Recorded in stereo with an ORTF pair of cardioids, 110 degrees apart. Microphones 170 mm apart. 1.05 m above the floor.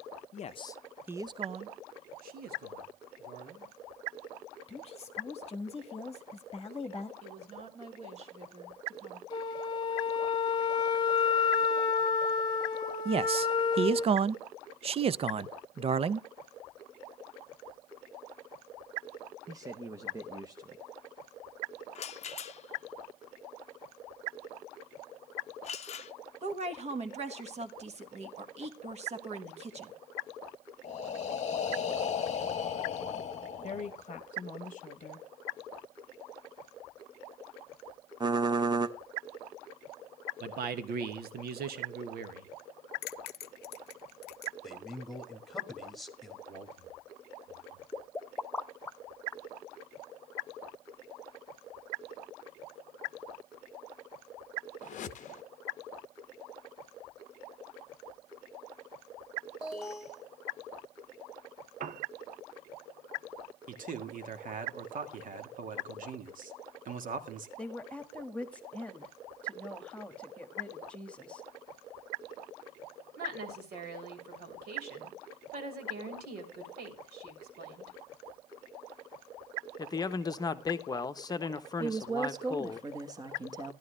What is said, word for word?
Yes, he is gone. She is gone. Jordan? Don't you suppose Jonesy feels as badly about... It was not my wish, River, to come. Yes, he is gone. She is gone, darling. He said he was a bit used to it. Go right home and dress yourself decently, or eat your supper in the kitchen. Harry clapped him on the shoulder. But by degrees, the musician grew weary. They mingle in companies in Walden. He too either had or thought he had poetical genius, and was often... They were at their wits' end to know how to get rid of Jesus. Not necessarily for publication, but as a guarantee of good faith, she explained. If the oven does not bake well, set in a furnace of live coal. He was well schooled for this, I can tell.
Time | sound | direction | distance
0.3 | a man speaking | 45° left | 0.8 m
4.7 | a woman speaking | 20° left | 1.3 m
7.2 | a woman speaking | 40° right | 2 m
9.3 | a flute | 25° left | 1.2 m
13.1 | a man speaking | 35° right | 0.6 m
19.5 | a man speaking | 20° right | 0.8 m
21.9 | a rattle | 40° left | 0.7 m
26.4 | a woman speaking | 40° right | 1.6 m
30.8 | breathing | 40° left | 1.0 m
33.6 | a woman speaking | 35° left | 1.0 m
38.2 | typing on a keyboard | 25° right | 0.8 m
40.4 | a man speaking | 65° right | 1.3 m
43.0 | a bell | 70° left | 0.6 m
44.6 | a man speaking | straight ahead | 1.8 m
46.5 | a man speaking | 45° right | 2.5 m
47.9 | a pop | 15° left | 0.6 m
54.8 | a whoosh | 45° left | 0.8 m
59.6 | an alarm | 5° right | 2 m
61.8 | a piano | 50° right | 0.5 m
63.7 | a man speaking | 50° right | 1.6 m
67.6 | a woman speaking | 5° left | 1.6 m
73.2 | a woman speaking | 65° right | 3.5 m
79.8 | a man speaking | 25° left | 0.9 m
81.8 | a woman speaking | 25° right | 1.4 m